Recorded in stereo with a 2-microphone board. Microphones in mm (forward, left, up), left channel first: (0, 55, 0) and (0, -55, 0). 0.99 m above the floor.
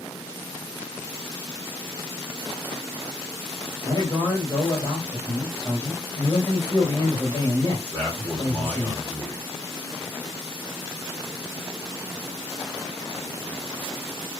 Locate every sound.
3.9 s a man speaking: 25° left (ahead or behind), 1.9 m
7.9 s a man speaking: 20° left (ahead or behind), 0.9 m